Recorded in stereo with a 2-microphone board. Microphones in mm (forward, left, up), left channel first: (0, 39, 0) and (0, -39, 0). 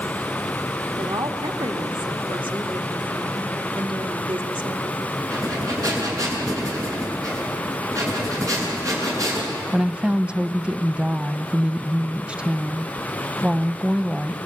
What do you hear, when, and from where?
1.0 s a woman speaking: 80° right, 1.9 m
5.2 s breathing: 45° right (ahead or behind), 8 m
9.7 s a woman speaking: 15° right (ahead or behind), 0.7 m